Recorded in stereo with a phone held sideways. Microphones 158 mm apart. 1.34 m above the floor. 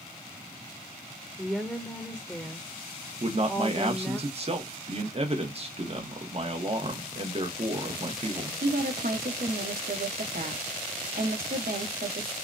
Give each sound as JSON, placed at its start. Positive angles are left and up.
{"t": 1.4, "sound": "a woman speaking", "side_deg": 0, "distance_m": 0.8}
{"t": 3.2, "sound": "a man speaking", "side_deg": -40, "distance_m": 0.8}
{"t": 8.6, "sound": "a woman speaking", "side_deg": -70, "distance_m": 0.9}